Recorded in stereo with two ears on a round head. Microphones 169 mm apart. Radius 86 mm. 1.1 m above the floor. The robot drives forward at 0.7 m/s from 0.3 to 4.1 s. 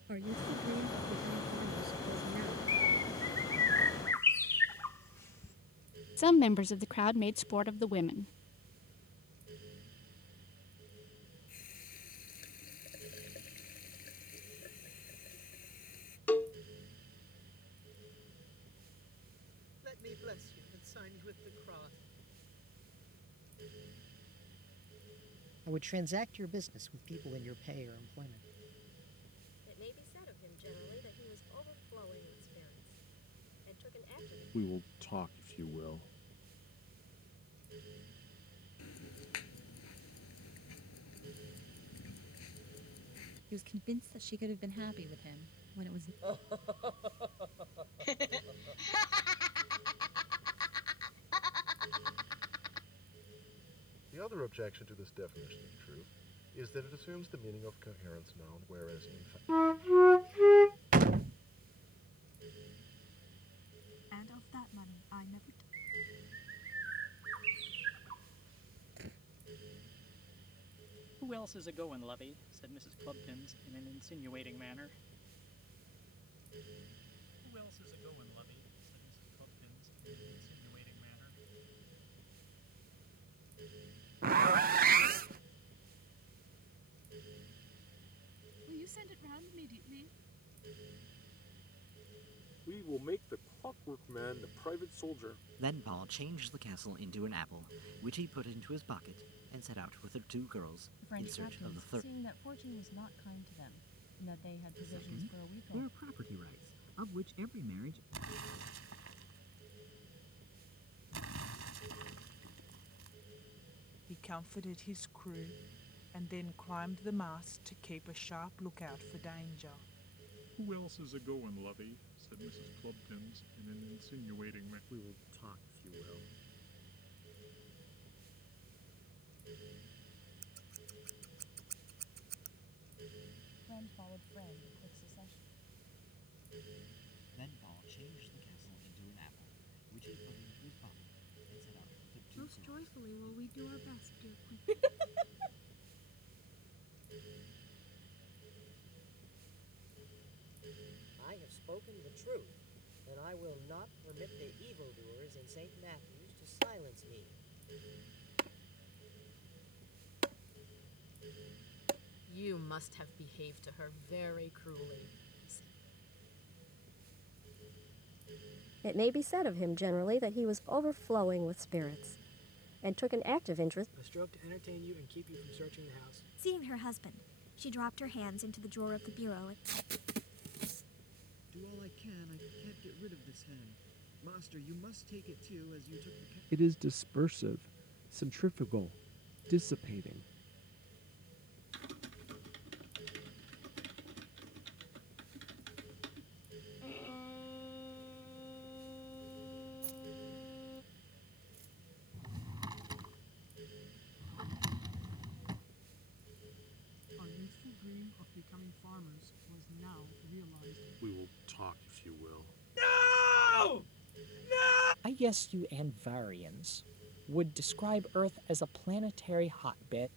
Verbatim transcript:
Are you supreme for now? Some members of the crowd made sport of the women. Let me bless you and sign you with the cross. I would transact your business with people in your pay or employment. It may be said of him generally that he was overflowing with spirits and took an active... We will talk, if you will. He was convinced that she could have been happy with him when it was... The other objection to this definition of truth is that it assumes the meaning of coherence noun, whereas in fact... And of that money, I never... Who else is a-goin', Lovey? Said Missus Clubkins in an insinuating manner. Who else is a-goin', Lovey? Said Missus Clubkins in an insinuating manner. Will you send it round immediately? We will make the Clockwork Man the private soldier. Then Paul changed the castle into an apple, which he put into his pocket, and set out with the two girls in search of the third. Seeing that fortune was not kind to them, and that they had possessions for a week. Their property rights, of which every marriage... He comforted his crew, and then climbed the mast to keep a sharp lookout for danger. Who else is a-goin', Lovey? Said Missus Clubkins in an insinuating manner. We will talk, if you will. Friend followed friend in quick succession. Then Paul changed the castle into an apple, which he put into his pocket, and set out with the two. Most joyfully will we do our best, dear Queen. I have spoken the truth, and I will not permit the evildoers in Saint Matthew's to silence me. You must have behaved to her very cruelly. It may be said of him generally that he was overflowing with spirits, and took an active interest. I strove to entertain you and keep you from searching the house. Seeing her husband, she dropped her hands into the drawer of the bureau and... Do all I can. I can't get rid of this hand. Master, you must take it too, as you took the... It is dispersive, centrifugal, dissipating. Becoming farmers was now realized. We will talk, if you will. No! No! I guess you Anvarians would describe Earth as a planetary hotbed.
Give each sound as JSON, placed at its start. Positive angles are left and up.
{"t": 0.1, "sound": "a woman speaking", "side_deg": -55}
{"t": 2.7, "sound": "a bird", "side_deg": 25}
{"t": 6.2, "sound": "a woman speaking", "side_deg": 30}
{"t": 11.5, "sound": "a running tap", "side_deg": 45}
{"t": 16.3, "sound": "a cowbell", "side_deg": 10}
{"t": 19.8, "sound": "a man speaking", "side_deg": -60}
{"t": 25.7, "sound": "a man speaking", "side_deg": -40}
{"t": 29.7, "sound": "a woman speaking", "side_deg": 75}
{"t": 34.5, "sound": "a man speaking", "side_deg": 40}
{"t": 38.8, "sound": "ticking", "side_deg": 80}
{"t": 43.5, "sound": "a woman speaking", "side_deg": -50}
{"t": 46.2, "sound": "laughter", "side_deg": -25}
{"t": 48.0, "sound": "laughter", "side_deg": 20}
{"t": 54.1, "sound": "a man speaking", "side_deg": -5}
{"t": 59.5, "sound": "a flute", "side_deg": -5}
{"t": 60.9, "sound": "a door slam", "side_deg": -40}
{"t": 64.1, "sound": "a woman speaking", "side_deg": 75}
{"t": 65.7, "sound": "a bird", "side_deg": -65}
{"t": 69.0, "sound": "a gunshot", "side_deg": -55}
{"t": 71.2, "sound": "a man speaking", "side_deg": -5}
{"t": 77.4, "sound": "a man speaking", "side_deg": -80}
{"t": 84.2, "sound": "a zipper", "side_deg": -45}
{"t": 88.7, "sound": "a woman speaking", "side_deg": -50}
{"t": 92.7, "sound": "a man speaking", "side_deg": 15}
{"t": 95.6, "sound": "a man speaking", "side_deg": -90}
{"t": 101.0, "sound": "a woman speaking", "side_deg": 70}
{"t": 104.8, "sound": "a man speaking", "side_deg": -60}
{"t": 108.1, "sound": "an explosion", "side_deg": -70}
{"t": 114.1, "sound": "a woman speaking", "side_deg": 5}
{"t": 120.6, "sound": "a man speaking", "side_deg": -65}
{"t": 124.9, "sound": "a man speaking", "side_deg": -10}
{"t": 130.4, "sound": "scissors", "side_deg": -50}
{"t": 133.7, "sound": "a woman speaking", "side_deg": 25}
{"t": 137.3, "sound": "a man speaking", "side_deg": 35}
{"t": 142.4, "sound": "a woman speaking", "side_deg": 50}
{"t": 144.7, "sound": "a giggle", "side_deg": -30}
{"t": 151.2, "sound": "a man speaking", "side_deg": -35}
{"t": 156.6, "sound": "chopping", "side_deg": -50}
{"t": 162.3, "sound": "a woman speaking", "side_deg": 80}
{"t": 168.8, "sound": "a woman speaking", "side_deg": -15}
{"t": 174.0, "sound": "a man speaking", "side_deg": -75}
{"t": 176.4, "sound": "a woman speaking", "side_deg": 70}
{"t": 179.7, "sound": "tape being pulled", "side_deg": -55}
{"t": 181.5, "sound": "a man speaking", "side_deg": -40}
{"t": 186.5, "sound": "a man speaking", "side_deg": -45}
{"t": 191.7, "sound": "typing on a keyboard", "side_deg": -65}
{"t": 196.8, "sound": "a violin", "side_deg": 10}
{"t": 199.8, "sound": "keys jangling", "side_deg": -55}
{"t": 202.1, "sound": "a drawer", "side_deg": -20}
{"t": 207.2, "sound": "a woman speaking", "side_deg": -80}
{"t": 211.0, "sound": "a man speaking", "side_deg": -80}
{"t": 212.8, "sound": "a scream", "side_deg": 50}
{"t": 215.0, "sound": "a man speaking", "side_deg": -30}